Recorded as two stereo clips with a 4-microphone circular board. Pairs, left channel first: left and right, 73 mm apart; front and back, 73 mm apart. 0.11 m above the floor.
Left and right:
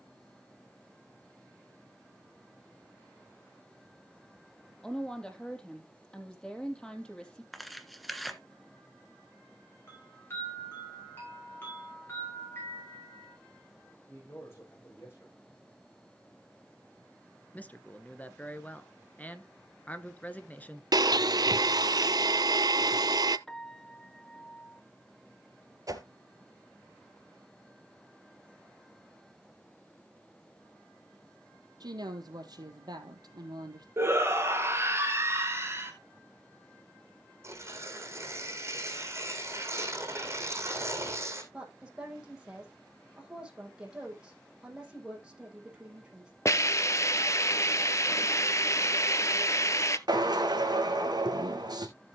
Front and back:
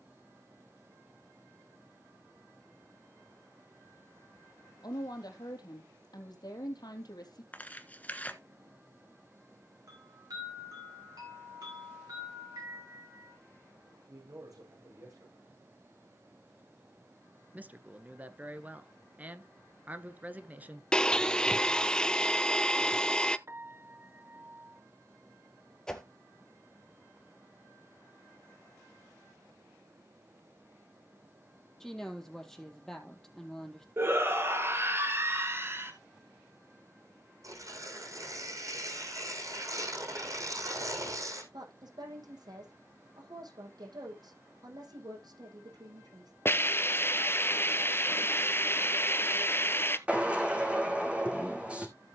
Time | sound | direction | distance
4.8 | a woman speaking | 10° left | 3.5 m
7.5 | tearing paper | straight ahead | 1.3 m
9.9 | a chime | 150° left | 6 m
14.1 | a man speaking | 145° left | 7 m
17.5 | a man speaking | 140° left | 1.4 m
20.9 | a blender | 75° right | 0.6 m
23.5 | a piano | 170° left | 0.8 m
25.9 | a whoosh | 80° right | 2 m
31.8 | a woman speaking | 85° right | 3.5 m
34.0 | a shout | 135° right | 1.9 m
37.4 | tearing paper | 140° right | 4.5 m
41.5 | a woman speaking | 170° right | 5.5 m
46.5 | a hiss | 55° left | 0.8 m
50.1 | a drill | 105° right | 3.5 m